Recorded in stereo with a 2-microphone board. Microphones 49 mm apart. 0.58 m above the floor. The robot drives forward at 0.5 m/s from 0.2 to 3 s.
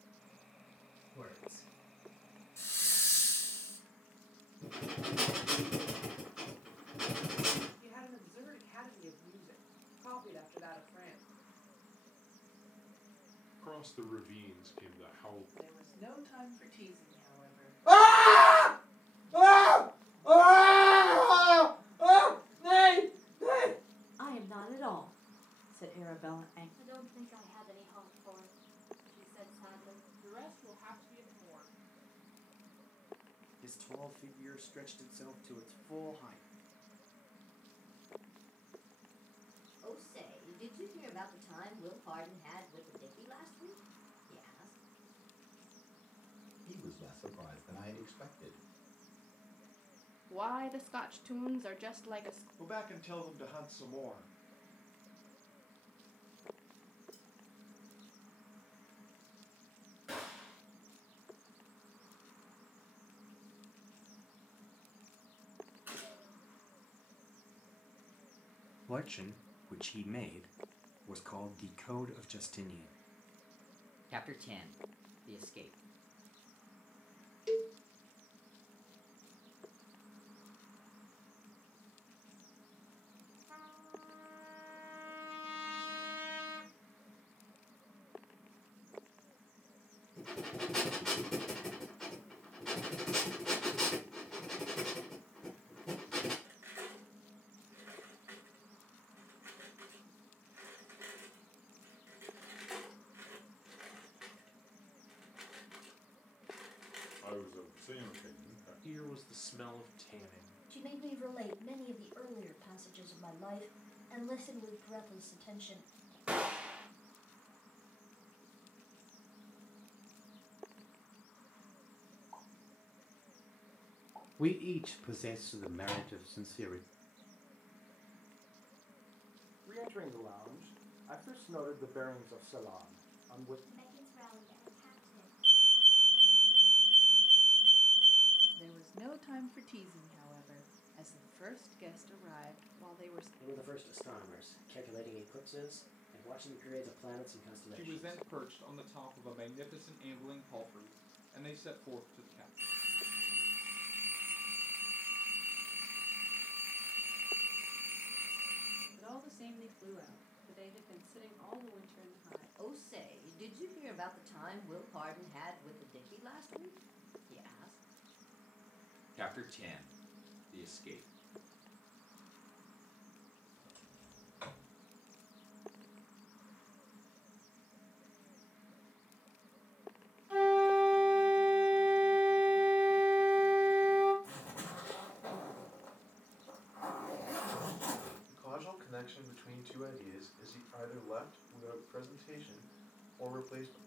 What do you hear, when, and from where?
1.1 s a man speaking: 40° left (ahead or behind), 2 m; by 1.7 s 45° left (ahead or behind), 1.9 m
2.6 s a hiss: 65° left (ahead or behind), 1.1 m; by 3.8 s 75° left (ahead or behind), 1.0 m
4.6 s breathing: 10° right (ahead or behind), 2 m
7.8 s a woman speaking: 55° left (ahead or behind), 2.5 m
13.6 s a man speaking: 15° left (ahead or behind), 1.1 m
15.6 s a woman speaking: 20° left (ahead or behind), 2.5 m
17.9 s a scream: 15° left (ahead or behind), 2.5 m
24.2 s a woman speaking: 50° left (ahead or behind), 1.0 m
26.8 s a woman speaking: 35° right (ahead or behind), 1.9 m
30.2 s a woman speaking: 35° right (ahead or behind), 0.8 m
33.6 s a man speaking: 20° left (ahead or behind), 0.8 m
39.8 s a woman speaking: 20° left (ahead or behind), 1.8 m
46.7 s a man speaking: 35° left (ahead or behind), 3 m
50.3 s a woman speaking: 15° right (ahead or behind), 0.6 m
52.6 s a man speaking: 30° left (ahead or behind), 1.0 m
57.1 s cutlery clinking: 30° left (ahead or behind), 3 m
60.1 s a gunshot: centre (ahead or behind), 1.8 m
65.9 s a gunshot: 40° right (ahead or behind), 1.4 m
68.9 s a man speaking: 15° left (ahead or behind), 0.6 m
74.1 s a man speaking: 25° right (ahead or behind), 0.6 m
77.5 s a cowbell: 10° right (ahead or behind), 0.7 m
83.5 s a trumpet: 50° right (ahead or behind), 1.6 m
90.2 s breathing: 10° left (ahead or behind), 1.7 m
96.4 s cutlery clinking: 65° right (ahead or behind), 1.3 m
102.4 s cutlery clinking: 10° right (ahead or behind), 0.8 m
107.2 s a man speaking: 70° left (ahead or behind), 1.9 m
108.8 s a man speaking: 10° left (ahead or behind), 1.0 m
110.7 s a woman speaking: 30° left (ahead or behind), 3 m
116.3 s a gunshot: 25° right (ahead or behind), 0.7 m
122.3 s a pop: 20° left (ahead or behind), 3.5 m
124.4 s a man speaking: 20° left (ahead or behind), 0.6 m
125.8 s a microwave: 45° left (ahead or behind), 1.8 m
129.7 s a man speaking: 45° right (ahead or behind), 1.1 m
133.7 s a woman speaking: 20° left (ahead or behind), 3.5 m
135.4 s a fire alarm: 25° right (ahead or behind), 2 m
138.6 s a woman speaking: 10° right (ahead or behind), 0.6 m
143.4 s a man speaking: 40° left (ahead or behind), 0.8 m
147.7 s a man speaking: 20° right (ahead or behind), 0.8 m
152.6 s a phone ringing: 60° right (ahead or behind), 0.7 m
159.0 s a woman speaking: 5° right (ahead or behind), 1.3 m
162.6 s a woman speaking: 20° right (ahead or behind), 1.0 m
169.2 s a man speaking: 5° right (ahead or behind), 1.0 m
173.6 s a sliding door: 35° right (ahead or behind), 2.5 m
180.3 s a flute: 30° right (ahead or behind), 0.8 m
184.2 s a zipper: 50° left (ahead or behind), 2.5 m
188.3 s a man speaking: 25° left (ahead or behind), 3 m